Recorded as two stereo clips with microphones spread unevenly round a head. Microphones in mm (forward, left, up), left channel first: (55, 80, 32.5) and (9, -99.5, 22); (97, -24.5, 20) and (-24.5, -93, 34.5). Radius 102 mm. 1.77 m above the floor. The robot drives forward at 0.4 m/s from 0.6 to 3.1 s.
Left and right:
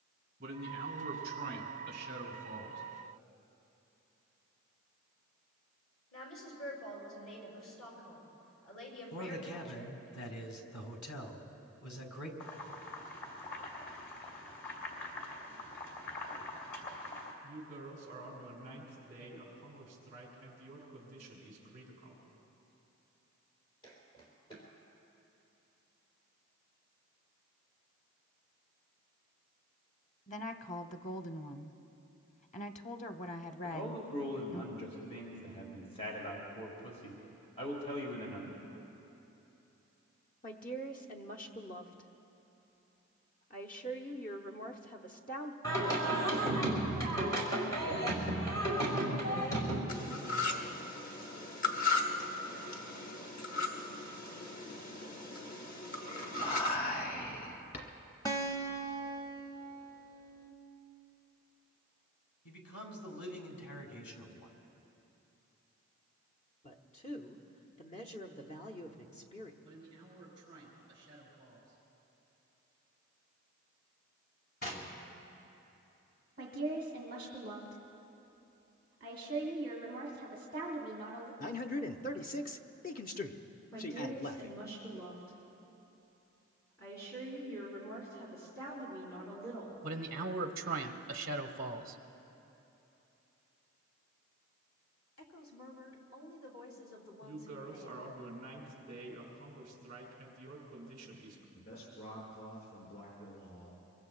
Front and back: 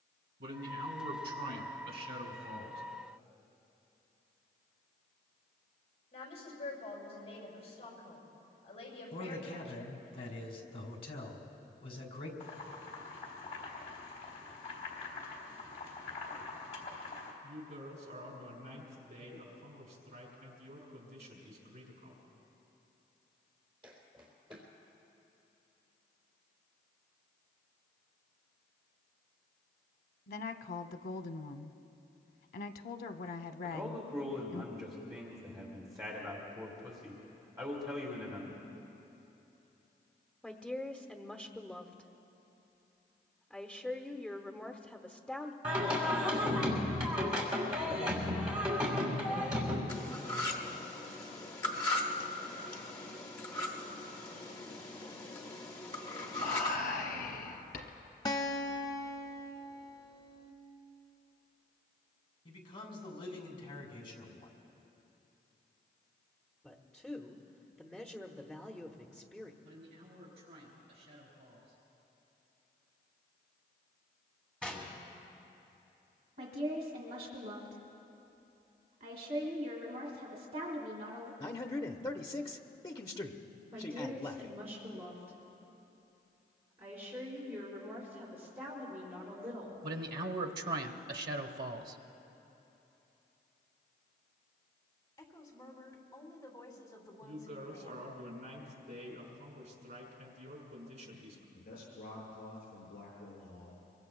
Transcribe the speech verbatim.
But in the hour of triumph a shadow falls. Now, Missus Birdwell was a native of Stockholm, a lady of Or the rare beauty. cabin, that is, the hotel, was a great You girls are on your ninth day of hunger strike and your condition is critical. Then I called the Golden One, and I told her what I had If all read, the gruel and and unjust things that have been said about poor pussy, I will tell you in another day. My dearest and much beloved, I assure you your remarks have astounded. He becomes the living interrogation of one. But two, the measure of the value of an experience. But in the hour of triumph a shadow falls. My dearest and much beloved, I assure you your remarks have astounded me not only. nine hundred thirty-six Beacon Street. My She added, dearest laughing. and much beloved, I assure you your remarks have astounded me not a little. But in the hour of triumph a shadow falls. Echoes murmured, only the voices of the You ones who girls are on your ninth day of hunger strike and your condition is. The best broadcloth from Blackwell Hall.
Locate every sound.
0.4 s a man speaking: 155° right, 2 m; by 2.8 s 160° right, 3 m
6.1 s a woman speaking: 80° left, 6 m
9.1 s a man speaking: 75° left, 2.5 m
12.4 s boiling: 65° left, 3 m
17.4 s a woman speaking: 160° right, 5.5 m
23.8 s footsteps: 145° left, 3.5 m
30.3 s a woman speaking: 25° left, 0.8 m
33.6 s a man speaking: 135° left, 1.9 m
40.4 s a woman speaking: 120° left, 0.9 m
45.6 s singing: 150° left, 2.5 m
49.9 s cutlery clinking: 85° left, 1.1 m
56.4 s whispering: 35° left, 3 m
58.2 s a guitar: 50° left, 0.9 m
62.5 s a man speaking: 85° left, 2.5 m
66.6 s a man speaking: 125° left, 1.1 m
69.6 s a man speaking: 170° right, 4.5 m
74.6 s knocking: 125° left, 2.5 m
76.4 s a woman speaking: 150° right, 1.8 m
81.4 s a man speaking: 90° left, 0.7 m
83.7 s a woman speaking: 150° left, 4.5 m
89.8 s a man speaking: 155° right, 1.0 m
95.2 s a woman speaking: 100° left, 3 m
97.2 s a woman speaking: 155° right, 4.5 m
101.5 s a man speaking: 45° left, 7 m